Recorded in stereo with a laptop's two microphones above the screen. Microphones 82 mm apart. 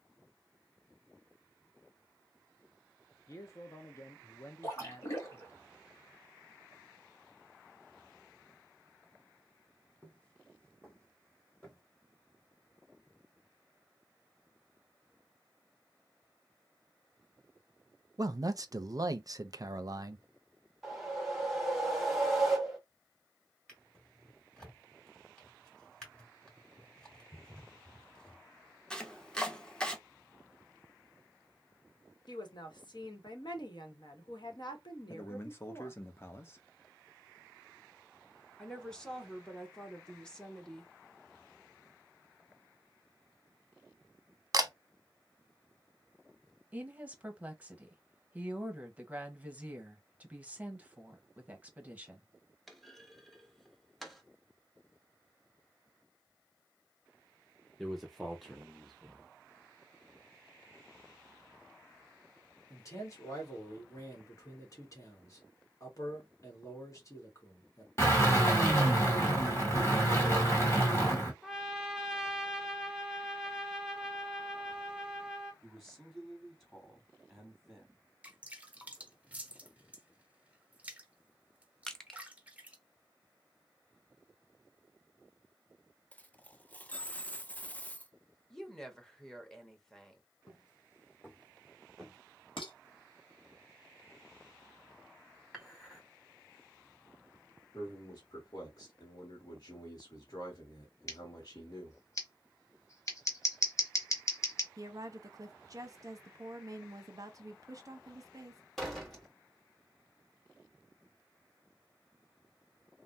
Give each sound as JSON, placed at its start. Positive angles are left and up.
{"t": 3.3, "sound": "a man speaking", "side_deg": 35, "distance_m": 0.6}
{"t": 4.6, "sound": "a splash", "side_deg": 30, "distance_m": 2.0}
{"t": 10.0, "sound": "footsteps", "side_deg": 20, "distance_m": 1.4}
{"t": 18.2, "sound": "a man speaking", "side_deg": -45, "distance_m": 0.5}
{"t": 20.8, "sound": "a whoosh", "side_deg": 0, "distance_m": 1.5}
{"t": 23.7, "sound": "a drawer", "side_deg": 10, "distance_m": 2.0}
{"t": 28.9, "sound": "chopping", "side_deg": 10, "distance_m": 0.8}
{"t": 32.3, "sound": "a woman speaking", "side_deg": 60, "distance_m": 1.0}
{"t": 35.1, "sound": "a man speaking", "side_deg": 30, "distance_m": 0.8}
{"t": 38.6, "sound": "a woman speaking", "side_deg": 10, "distance_m": 0.9}
{"t": 44.5, "sound": "a camera shutter", "side_deg": -45, "distance_m": 0.7}
{"t": 46.7, "sound": "a woman speaking", "side_deg": -20, "distance_m": 0.9}
{"t": 52.7, "sound": "a clunk", "side_deg": 0, "distance_m": 0.5}
{"t": 57.8, "sound": "a man speaking", "side_deg": 0, "distance_m": 0.6}
{"t": 62.7, "sound": "a man speaking", "side_deg": 40, "distance_m": 1.3}
{"t": 68.0, "sound": "a drill", "side_deg": 30, "distance_m": 2.5}
{"t": 71.4, "sound": "a trumpet", "side_deg": -5, "distance_m": 0.7}
{"t": 75.6, "sound": "a man speaking", "side_deg": 5, "distance_m": 2.0}
{"t": 78.2, "sound": "dripping", "side_deg": -15, "distance_m": 0.6}
{"t": 81.9, "sound": "crushing", "side_deg": 10, "distance_m": 0.6}
{"t": 86.1, "sound": "a dropped coin", "side_deg": 20, "distance_m": 0.6}
{"t": 88.5, "sound": "a woman speaking", "side_deg": 5, "distance_m": 1.2}
{"t": 90.5, "sound": "footsteps", "side_deg": 45, "distance_m": 1.5}
{"t": 92.6, "sound": "dishes clattering", "side_deg": 85, "distance_m": 1.0}
{"t": 95.5, "sound": "dishes clattering", "side_deg": 0, "distance_m": 2.0}
{"t": 97.7, "sound": "a man speaking", "side_deg": 45, "distance_m": 0.9}
{"t": 101.1, "sound": "scissors", "side_deg": 40, "distance_m": 1.0}
{"t": 104.8, "sound": "a woman speaking", "side_deg": -45, "distance_m": 0.7}
{"t": 108.8, "sound": "a door slam", "side_deg": 5, "distance_m": 1.8}